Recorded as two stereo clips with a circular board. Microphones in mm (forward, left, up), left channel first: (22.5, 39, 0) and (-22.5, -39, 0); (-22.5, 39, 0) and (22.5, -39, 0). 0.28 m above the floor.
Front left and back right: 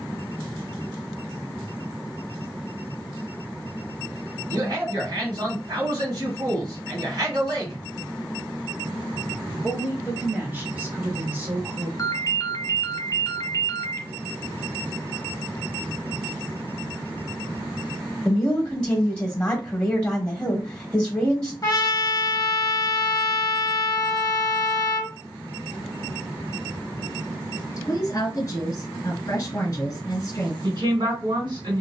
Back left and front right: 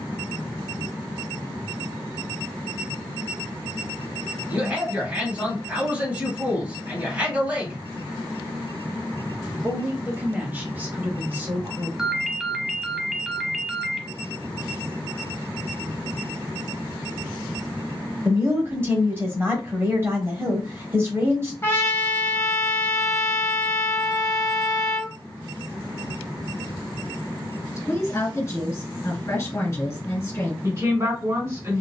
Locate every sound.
4.5 s a man speaking: 125° right, 2 m
9.6 s a woman speaking: 90° right, 1.1 m
12.0 s a ringtone: 20° left, 0.9 m
18.2 s a woman speaking: 15° right, 1.2 m
21.6 s a trumpet: 70° left, 0.8 m
27.8 s a woman speaking: 85° left, 1.9 m
30.6 s a woman speaking: 110° right, 2 m